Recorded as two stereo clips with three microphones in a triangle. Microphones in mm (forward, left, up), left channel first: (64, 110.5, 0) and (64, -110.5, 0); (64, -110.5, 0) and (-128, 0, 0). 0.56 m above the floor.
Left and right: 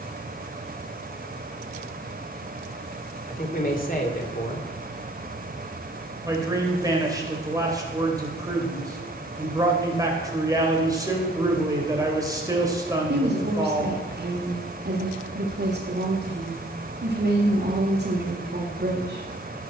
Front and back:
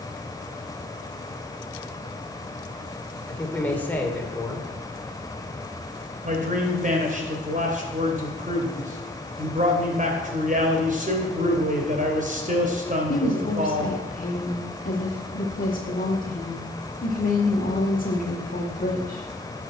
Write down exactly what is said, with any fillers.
I think we may say, therefore, my dream vanished at the last words of Prudence and brought me back to reality so brutally that I was still stunned with the fall. Pain and the place belonged to him, and commanding all in something called British.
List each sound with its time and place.
3.3 s a man speaking: 50° left, 2 m
6.2 s a man speaking: 160° right, 2.5 m
13.1 s a woman speaking: 70° right, 1.7 m